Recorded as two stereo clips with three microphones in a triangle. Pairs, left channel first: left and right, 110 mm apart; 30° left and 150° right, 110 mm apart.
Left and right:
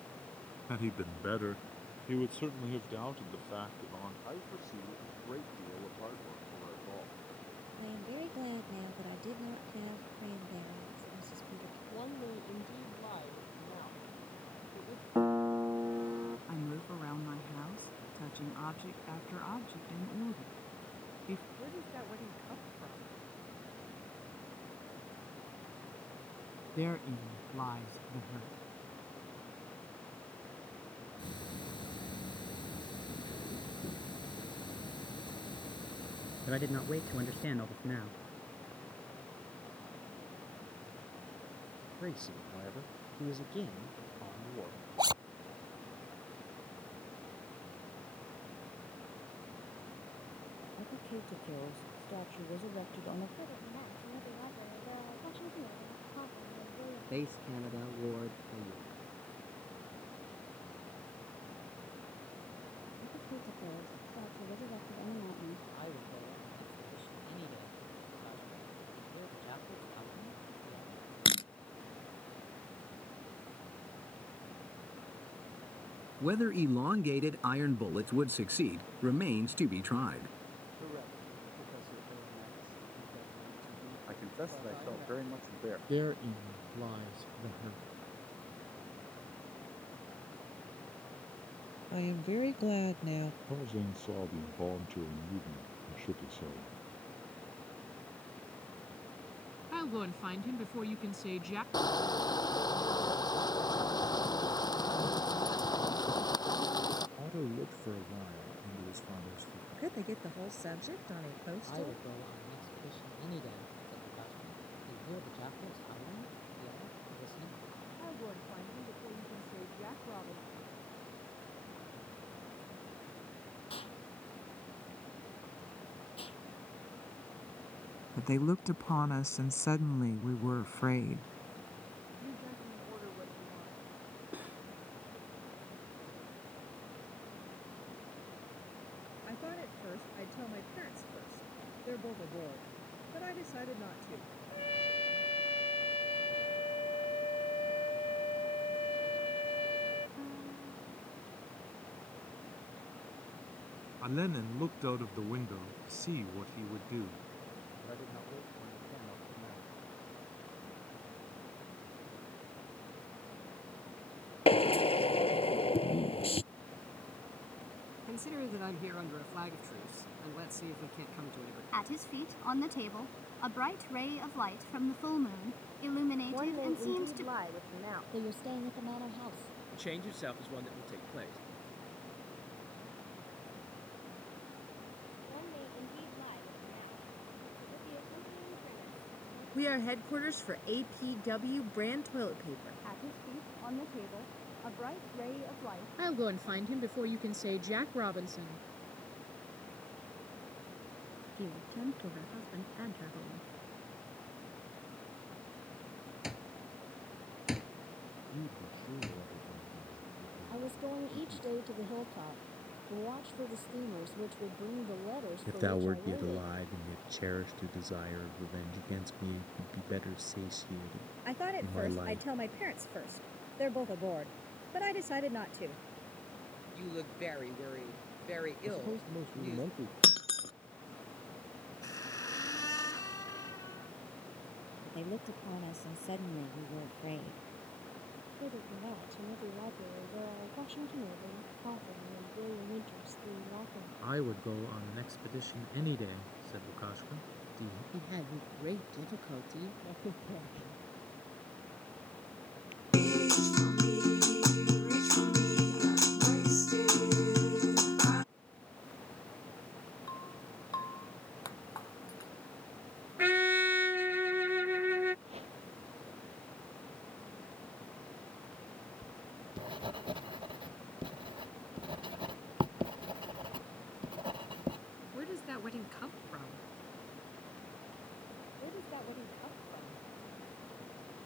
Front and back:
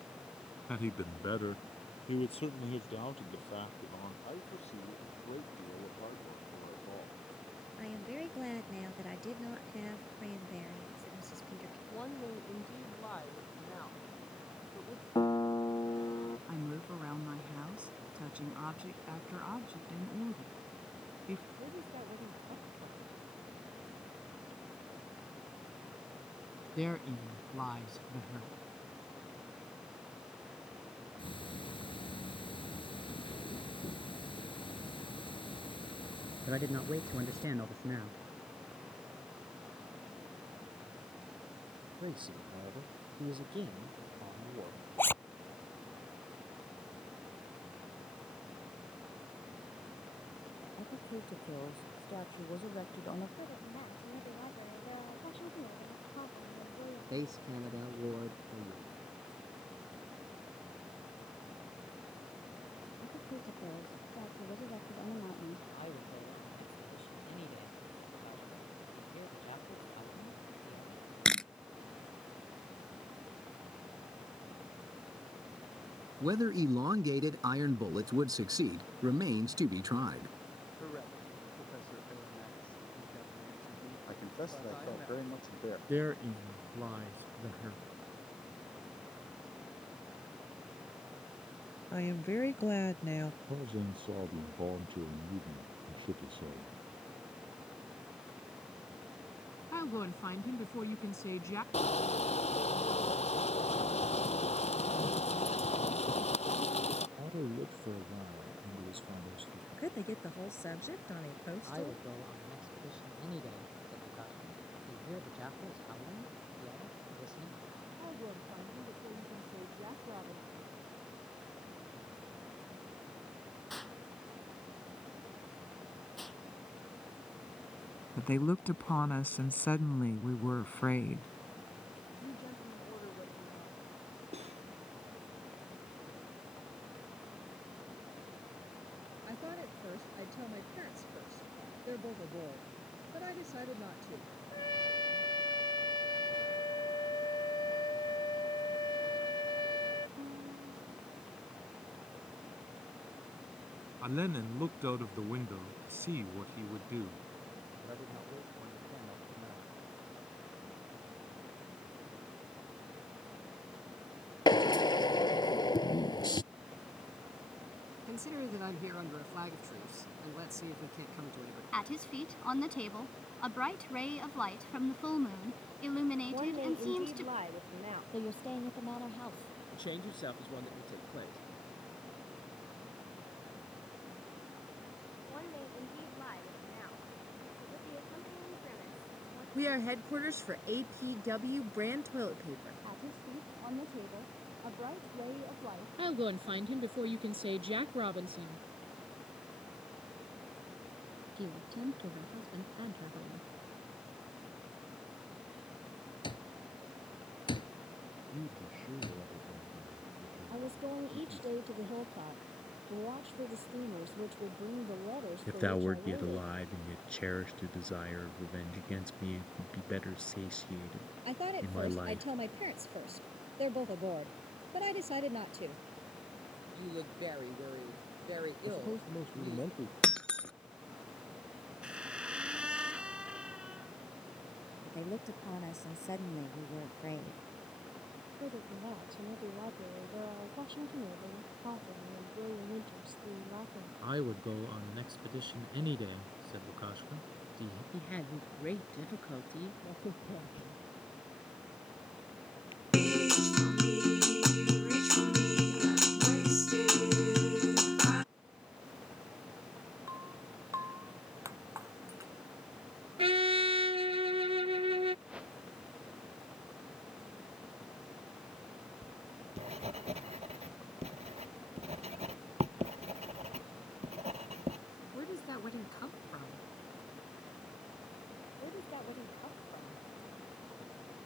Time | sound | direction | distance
0.7 | a man speaking | 95° left | ?
4.2 | a man speaking | 30° left | ?
7.8 | a woman speaking | 65° right | ?
11.9 | a woman speaking | 110° left | ?
15.2 | a piano | 25° right | ?
16.5 | a woman speaking | 145° left | ?
21.6 | a woman speaking | 165° right | ?
26.8 | a man speaking | 110° left | ?
31.2 | ticking | 55° left | ?
36.5 | a man speaking | 160° left | ?
42.0 | a man speaking | 170° left | ?
45.0 | a zipper | 40° right | ?
50.8 | a woman speaking | 80° left | ?
53.4 | a woman speaking | 60° left | ?
57.1 | a man speaking | 150° right | ?
63.0 | a woman speaking | 80° left | ?
65.7 | a man speaking | 50° left | ?
71.2 | a camera shutter | 115° left | ?
76.2 | a man speaking | 145° right | ?
80.8 | a man speaking | 50° right | ?
84.1 | a man speaking | 20° right | ?
85.9 | a man speaking | 85° right | ?
91.9 | a woman speaking | 95° left | ?
93.5 | a man speaking | 175° left | ?
99.7 | a woman speaking | 5° right | ?
101.7 | crushing | 40° left | ?
107.2 | a man speaking | 150° right | ?
109.7 | a woman speaking | 30° right | ?
111.7 | a man speaking | 130° left | ?
118.0 | a woman speaking | 160° left | ?
123.7 | an explosion | 120° left | ?
128.2 | a woman speaking | 80° left | ?
132.2 | a woman speaking | 25° right | ?
134.3 | cutlery clinking | 165° right | ?
139.3 | a woman speaking | 155° left | ?
144.5 | a trumpet | 70° left | ?
150.2 | a guitar | 165° right | ?
154.0 | a man speaking | 110° right | ?
157.8 | a man speaking | 150° left | ?
164.5 | a drill | 75° left | ?
168.1 | a man speaking | 130° right | ?
171.7 | a woman speaking | 95° left | ?
176.3 | a woman speaking | 145° right | ?
178.1 | a woman speaking | 50° right | ?
179.7 | a man speaking | straight ahead | ?
185.3 | a woman speaking | 100° left | ?
189.6 | a woman speaking | 150° left | ?
192.8 | a woman speaking | 170° left | ?
196.0 | a woman speaking | 140° right | ?
201.4 | a woman speaking | 155° right | ?
206.2 | an alarm clock | 5° right | ?
208.3 | a man speaking | 125° left | ?
210.5 | a woman speaking | 130° right | ?
215.5 | a man speaking | 50° right | ?
221.2 | a woman speaking | 160° right | ?
226.8 | a woman speaking | 170° left | ?
228.7 | a man speaking | 45° right | ?
230.0 | breaking glass | 110° left | ?
231.8 | a squeak | 135° left | ?
234.8 | a woman speaking | 90° left | ?
238.4 | a woman speaking | 105° right | ?
244.0 | a man speaking | 135° right | ?
247.9 | a woman speaking | 45° right | ?
249.8 | a crack | 65° left | ?
252.9 | a guitar | 125° left | ?
260.1 | breaking glass | 145° left | ?
263.2 | a trumpet | 160° right | ?
265.2 | a whoosh | 70° right | ?
269.0 | writing | 130° right | ?
275.1 | a woman speaking | 5° left | ?
278.6 | a woman speaking | 60° left | ?